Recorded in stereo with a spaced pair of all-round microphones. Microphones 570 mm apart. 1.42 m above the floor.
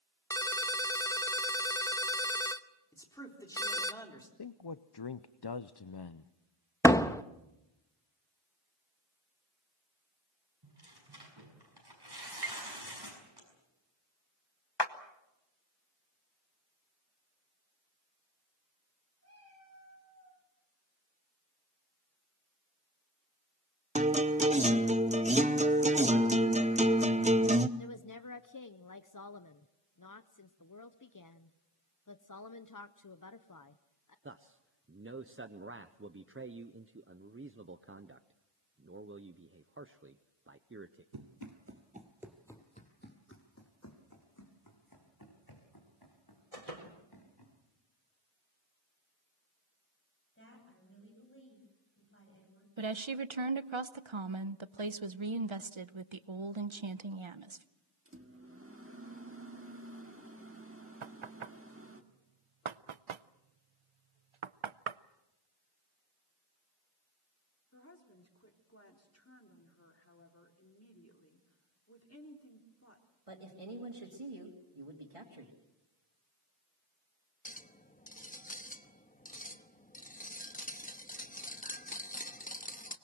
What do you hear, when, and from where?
0.3 s a ringtone: 5° left (ahead or behind), 0.7 m
2.9 s a man speaking: 5° left (ahead or behind), 3.5 m
4.4 s a man speaking: 45° left (ahead or behind), 0.6 m
6.8 s a door slam: 5° left (ahead or behind), 0.8 m
10.6 s tearing paper: 45° right (ahead or behind), 6.5 m
12.4 s tapping: 75° right (ahead or behind), 2.5 m
14.8 s a clap: 45° left (ahead or behind), 1.2 m
19.2 s a cat meowing: 25° right (ahead or behind), 7 m
23.9 s a guitar: 10° right (ahead or behind), 0.8 m
27.8 s a woman speaking: 35° left (ahead or behind), 0.6 m
34.2 s a man speaking: 25° right (ahead or behind), 0.6 m
41.1 s running footsteps: 40° right (ahead or behind), 1.9 m; by 47.5 s 40° left (ahead or behind), 8 m
46.5 s a door slam: 85° right, 3.5 m
50.4 s a woman speaking: 20° left (ahead or behind), 10 m
52.8 s a woman speaking: 55° right (ahead or behind), 0.9 m
58.0 s a microwave: 25° right (ahead or behind), 1.7 m
61.0 s knocking: 60° right (ahead or behind), 0.6 m
67.7 s a woman speaking: 25° left (ahead or behind), 3 m
73.3 s a woman speaking: 70° right (ahead or behind), 3 m
77.5 s a clink: 15° left (ahead or behind), 0.9 m